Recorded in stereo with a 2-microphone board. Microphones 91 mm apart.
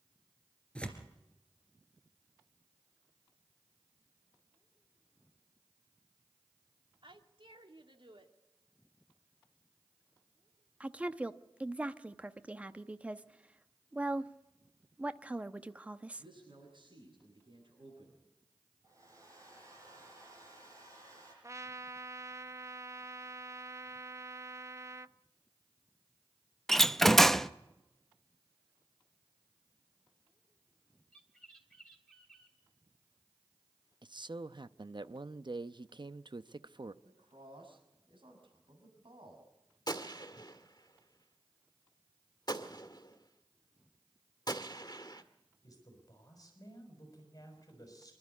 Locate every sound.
0.8 s tearing paper: 10° left (ahead or behind), 2.5 m
7.0 s a woman speaking: 65° right (ahead or behind), 2 m
10.8 s a woman speaking: 15° right (ahead or behind), 0.9 m
16.2 s a man speaking: 60° right (ahead or behind), 9 m
18.8 s a hair dryer: 35° right (ahead or behind), 9.5 m
21.4 s a trumpet: 30° right (ahead or behind), 0.5 m
26.7 s a door slam: 5° left (ahead or behind), 0.6 m
31.1 s a bird: centre (ahead or behind), 3 m
34.0 s a man speaking: 55° right (ahead or behind), 0.6 m
37.0 s a man speaking: 70° right (ahead or behind), 5.5 m
39.9 s a gunshot: 45° left (ahead or behind), 1.8 m
45.6 s a man speaking: 40° left (ahead or behind), 6 m